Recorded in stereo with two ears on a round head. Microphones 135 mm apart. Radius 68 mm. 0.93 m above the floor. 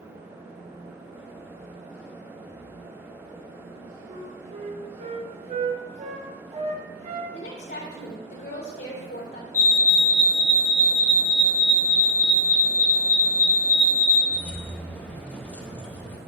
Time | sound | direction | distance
4.1 | a flute | 45° right (ahead or behind) | 1.6 m
7.3 | a woman speaking | 55° left (ahead or behind) | 3 m
9.5 | a fire alarm | 20° left (ahead or behind) | 2.5 m
14.3 | keys jangling | 10° left (ahead or behind) | 1.0 m